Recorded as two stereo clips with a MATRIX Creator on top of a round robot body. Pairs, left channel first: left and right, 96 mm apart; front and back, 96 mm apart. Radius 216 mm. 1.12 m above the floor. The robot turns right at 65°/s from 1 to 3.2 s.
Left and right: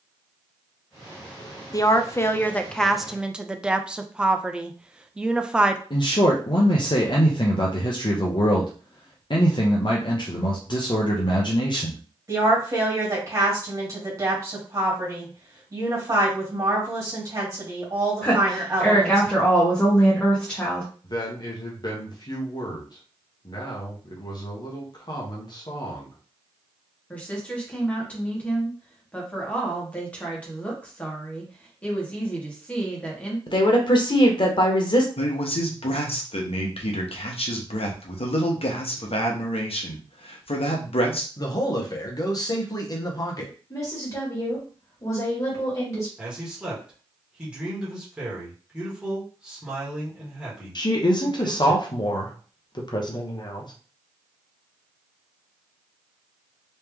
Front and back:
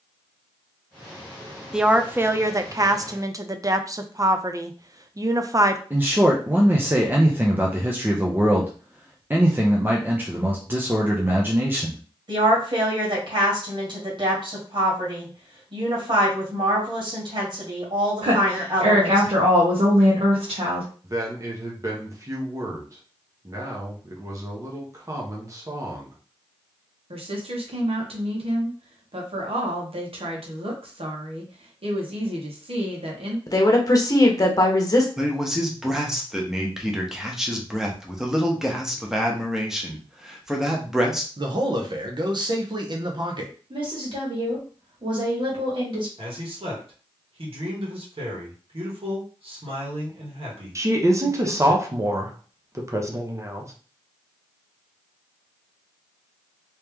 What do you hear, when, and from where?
1.7 s a woman speaking: 100° left, 0.7 m; by 5.8 s 165° right, 0.7 m
5.9 s a man speaking: 115° left, 0.8 m
12.3 s a woman speaking: 150° right, 2 m
18.2 s a woman speaking: 165° left, 1.2 m
21.0 s a man speaking: 130° left, 1.1 m
27.1 s a woman speaking: 165° left, 1.3 m
33.5 s a woman speaking: 55° left, 1.1 m
35.2 s a man speaking: 95° left, 1.0 m
41.4 s a man speaking: 140° left, 0.8 m
43.7 s a woman speaking: 150° left, 1.8 m
46.2 s a man speaking: 170° right, 1.6 m
50.8 s a woman speaking: 125° left, 1.0 m